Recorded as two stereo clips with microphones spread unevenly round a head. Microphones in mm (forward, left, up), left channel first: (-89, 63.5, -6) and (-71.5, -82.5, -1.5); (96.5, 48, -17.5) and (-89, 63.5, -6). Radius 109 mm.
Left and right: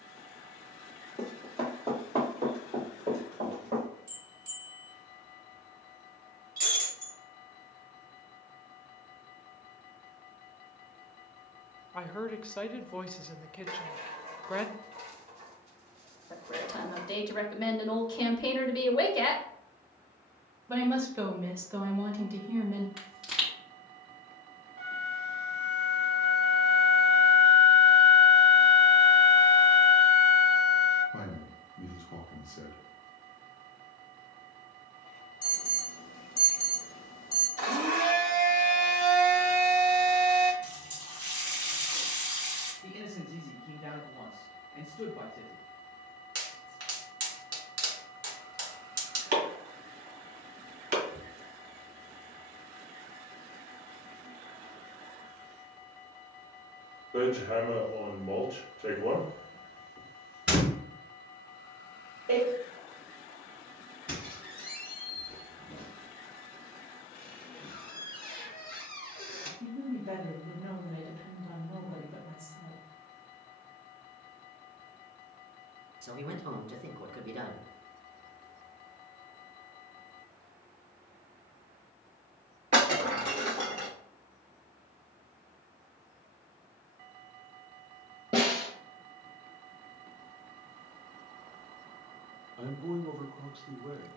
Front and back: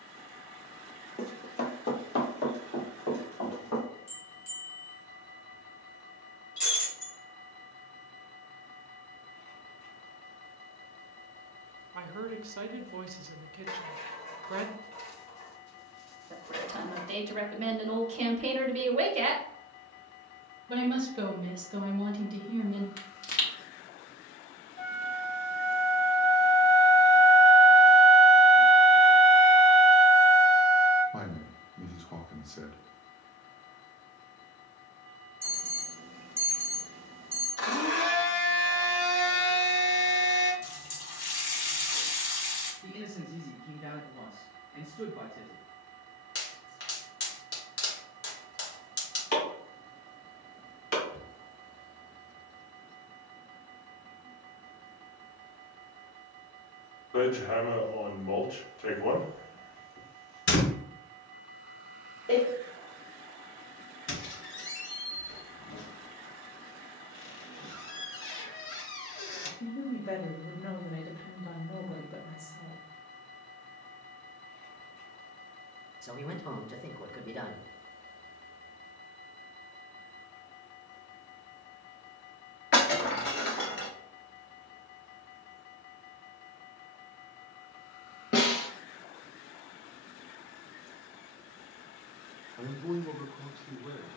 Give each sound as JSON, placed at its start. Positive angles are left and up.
{"t": 1.2, "sound": "running footsteps", "azimuth_deg": 40, "distance_m": 1.1}
{"t": 4.1, "sound": "a bell", "azimuth_deg": -65, "distance_m": 0.9}
{"t": 6.6, "sound": "breaking glass", "azimuth_deg": -55, "distance_m": 1.6}
{"t": 11.9, "sound": "a woman speaking", "azimuth_deg": 180, "distance_m": 0.5}
{"t": 13.7, "sound": "a rattle", "azimuth_deg": -55, "distance_m": 0.8}
{"t": 16.3, "sound": "a woman speaking", "azimuth_deg": 140, "distance_m": 1.0}
{"t": 20.7, "sound": "a woman speaking", "azimuth_deg": -140, "distance_m": 0.8}
{"t": 23.0, "sound": "a pop", "azimuth_deg": 5, "distance_m": 1.1}
{"t": 24.8, "sound": "a flute", "azimuth_deg": -55, "distance_m": 2.0}
{"t": 31.1, "sound": "a man speaking", "azimuth_deg": 85, "distance_m": 0.7}
{"t": 35.4, "sound": "an alarm", "azimuth_deg": 100, "distance_m": 1.1}
{"t": 37.6, "sound": "a blender", "azimuth_deg": -40, "distance_m": 0.8}
{"t": 40.6, "sound": "a running tap", "azimuth_deg": 0, "distance_m": 1.2}
{"t": 42.8, "sound": "a man speaking", "azimuth_deg": 0, "distance_m": 1.5}
{"t": 46.4, "sound": "a pop", "azimuth_deg": -55, "distance_m": 1.0}
{"t": 49.3, "sound": "chopping", "azimuth_deg": -55, "distance_m": 2.0}
{"t": 51.1, "sound": "a cupboard door", "azimuth_deg": 50, "distance_m": 0.9}
{"t": 57.1, "sound": "hammering", "azimuth_deg": -20, "distance_m": 1.4}
{"t": 60.5, "sound": "a squeak", "azimuth_deg": 0, "distance_m": 1.3}
{"t": 62.3, "sound": "a door slam", "azimuth_deg": -45, "distance_m": 2.0}
{"t": 64.1, "sound": "a squeak", "azimuth_deg": 15, "distance_m": 0.8}
{"t": 69.6, "sound": "a woman speaking", "azimuth_deg": -30, "distance_m": 1.2}
{"t": 76.0, "sound": "a man speaking", "azimuth_deg": -75, "distance_m": 1.3}
{"t": 82.7, "sound": "breaking glass", "azimuth_deg": -25, "distance_m": 1.8}
{"t": 88.3, "sound": "a snare drum", "azimuth_deg": -20, "distance_m": 0.8}
{"t": 92.6, "sound": "a man speaking", "azimuth_deg": -80, "distance_m": 0.6}